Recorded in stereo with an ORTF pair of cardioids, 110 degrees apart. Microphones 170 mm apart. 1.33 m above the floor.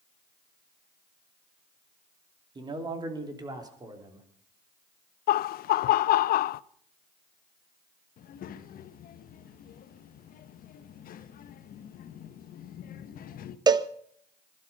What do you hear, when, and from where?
2.5 s a man speaking: 25° right, 2.5 m; by 4.3 s 20° right, 3.5 m
5.3 s laughter: 60° left, 0.5 m
8.2 s a child speaking: 60° left, 1.3 m
13.7 s a cowbell: 25° right, 0.7 m